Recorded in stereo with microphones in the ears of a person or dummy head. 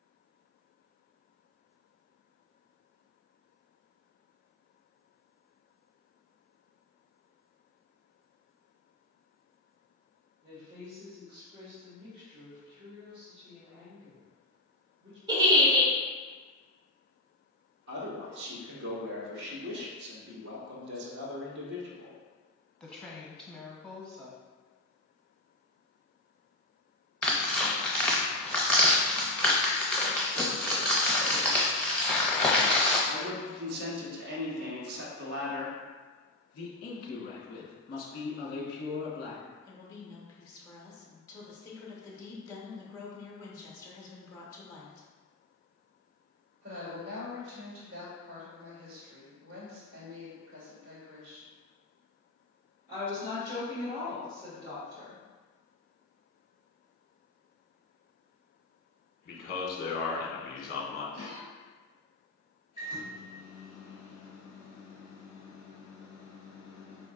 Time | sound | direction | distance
10.4 | a woman speaking | 30° right (ahead or behind) | 1.6 m
15.3 | a giggle | 25° right (ahead or behind) | 0.7 m
17.9 | a man speaking | 65° right (ahead or behind) | 1.0 m
22.8 | a woman speaking | 10° left (ahead or behind) | 0.8 m
27.2 | tearing paper | 10° left (ahead or behind) | 0.7 m
33.1 | a man speaking | 60° right (ahead or behind) | 1.2 m
36.5 | a man speaking | 50° left (ahead or behind) | 1.2 m
39.7 | a woman speaking | 20° left (ahead or behind) | 1.0 m
46.6 | a woman speaking | 60° right (ahead or behind) | 2.0 m
52.9 | a woman speaking | 25° right (ahead or behind) | 1.8 m
59.2 | a man speaking | 50° left (ahead or behind) | 1.1 m
61.1 | a cough | 70° right (ahead or behind) | 2.0 m
62.8 | a microwave | 30° right (ahead or behind) | 1.9 m